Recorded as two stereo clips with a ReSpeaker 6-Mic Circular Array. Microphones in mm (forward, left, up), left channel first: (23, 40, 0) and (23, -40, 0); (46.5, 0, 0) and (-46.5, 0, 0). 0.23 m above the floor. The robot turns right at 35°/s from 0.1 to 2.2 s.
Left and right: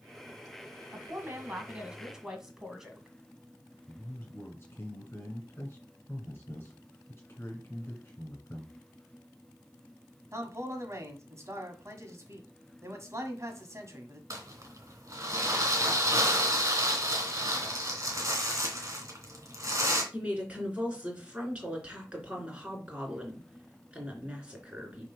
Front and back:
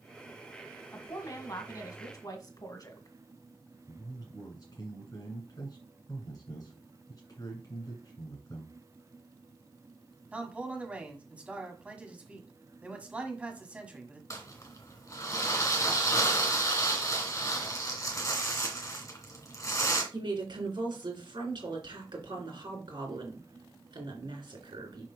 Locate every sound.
0.9 s a woman speaking: 50° right, 1.7 m; by 3.1 s 5° right, 1.7 m
3.9 s a man speaking: 35° left, 2 m
10.3 s a man speaking: 110° right, 1.4 m
14.3 s crumpling: 45° right, 2 m
20.1 s a woman speaking: 165° right, 3 m